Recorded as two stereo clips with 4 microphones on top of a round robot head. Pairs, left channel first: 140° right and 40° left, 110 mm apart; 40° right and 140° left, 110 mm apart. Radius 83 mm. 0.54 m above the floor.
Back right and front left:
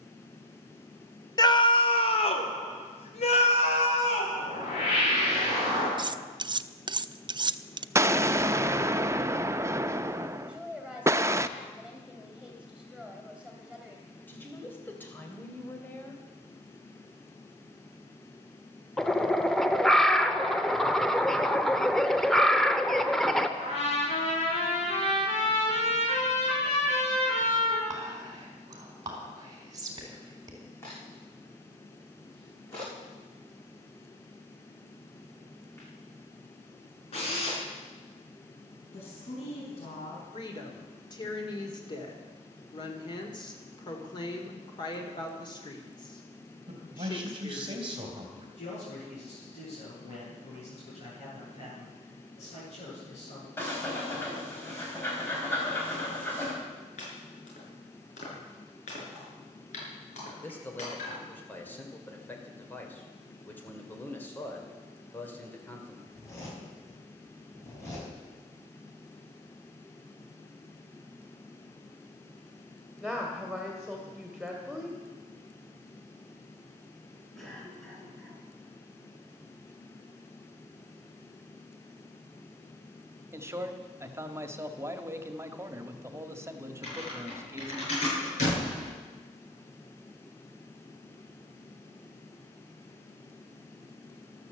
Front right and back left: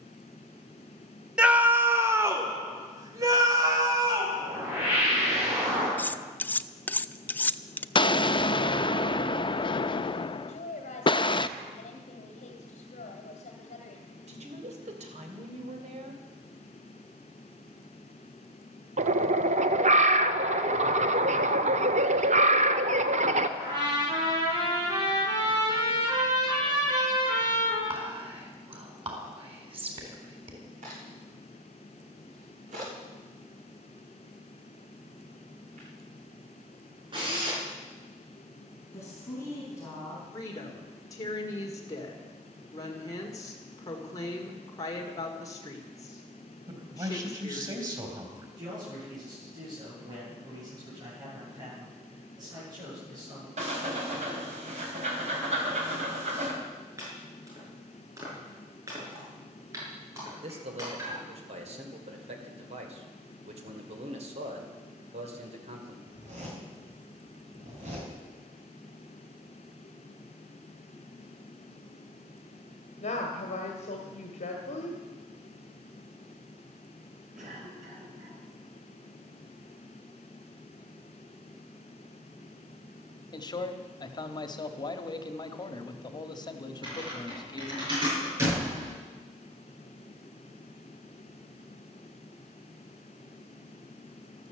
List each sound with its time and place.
1.4 s a scream: 150° right, 1.2 m; by 4.2 s 165° right, 4.5 m
4.3 s a whoosh: 155° right, 10 m
6.0 s cutlery clinking: 25° left, 0.5 m
8.0 s an explosion: 15° right, 0.6 m
10.5 s a woman speaking: 55° right, 2 m
14.3 s a woman speaking: 150° left, 2.5 m
19.0 s a bird: 135° left, 0.8 m
23.6 s a trumpet: 170° right, 6 m
27.9 s whispering: 100° left, 4 m
30.8 s a crack: 150° left, 9 m
37.1 s a drill: 175° right, 6.5 m
38.9 s a woman speaking: 110° right, 5 m
40.3 s a woman speaking: 95° right, 2 m
46.7 s a man speaking: 90° left, 3.5 m
48.6 s a man speaking: 165° right, 9.5 m
53.6 s breathing: 150° left, 4 m
57.0 s chopping: 160° right, 5.5 m
60.4 s a man speaking: 150° left, 2.5 m
66.1 s a zipper: 155° left, 5.5 m
73.0 s a woman speaking: 50° right, 1.7 m
77.3 s a cough: 135° left, 7.5 m
83.3 s a man speaking: 15° right, 1.5 m
86.8 s typing on a keyboard: 170° right, 7 m
88.4 s a door slam: 155° right, 7 m